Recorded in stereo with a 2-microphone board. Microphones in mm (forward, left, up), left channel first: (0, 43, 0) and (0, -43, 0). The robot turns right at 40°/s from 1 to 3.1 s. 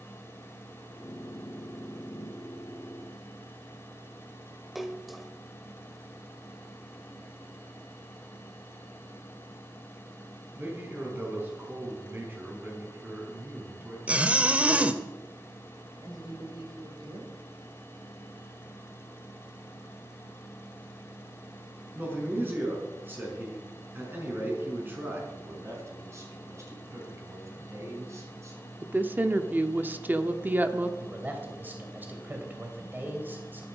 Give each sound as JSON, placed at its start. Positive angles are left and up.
{"t": 4.8, "sound": "a splash", "side_deg": 0, "distance_m": 1.0}
{"t": 10.5, "sound": "a man speaking", "side_deg": -25, "distance_m": 4.5}
{"t": 14.1, "sound": "a zipper", "side_deg": -15, "distance_m": 0.9}
{"t": 16.0, "sound": "a woman speaking", "side_deg": -65, "distance_m": 7.5}
{"t": 21.9, "sound": "a man speaking", "side_deg": -25, "distance_m": 4.5}
{"t": 25.3, "sound": "a man speaking", "side_deg": -35, "distance_m": 4.5}
{"t": 28.8, "sound": "a woman speaking", "side_deg": -20, "distance_m": 0.8}
{"t": 31.0, "sound": "a man speaking", "side_deg": -20, "distance_m": 2.5}